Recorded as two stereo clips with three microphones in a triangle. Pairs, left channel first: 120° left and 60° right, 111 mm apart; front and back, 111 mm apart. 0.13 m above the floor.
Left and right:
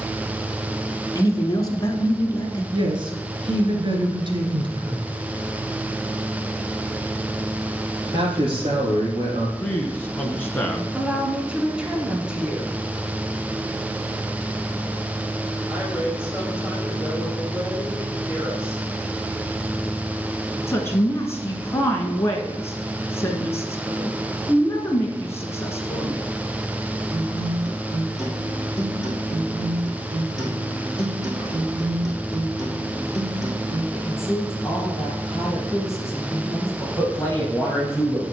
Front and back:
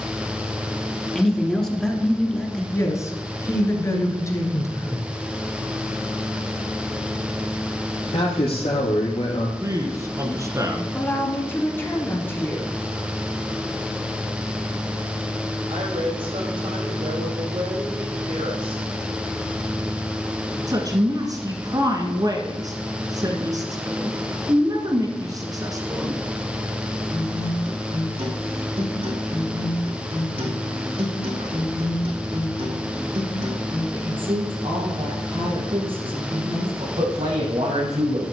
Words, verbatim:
Anything else about me you'd like to hear? Yes, he had better continue. Half his salary went up. Please understand. Allow me to return them to you. I read sometime ago in the way near us. Such nasty, prying ways, said Missus Hill, never make you successful in it. It seems all that high criticism comes from put plenty of water through the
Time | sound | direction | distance
1.1 | a man speaking | 85° left | 1.6 m
2.7 | a woman speaking | 50° right | 2.5 m
8.1 | a man speaking | 15° right | 3.5 m
9.6 | a man speaking | 175° left | 1.5 m
10.9 | a woman speaking | straight ahead | 1.5 m
15.6 | a woman speaking | 140° right | 7 m
20.7 | a woman speaking | 165° left | 1.7 m
27.1 | a guitar | 145° right | 6 m
33.9 | a woman speaking | 145° right | 5 m
37.0 | a man speaking | 170° right | 6.5 m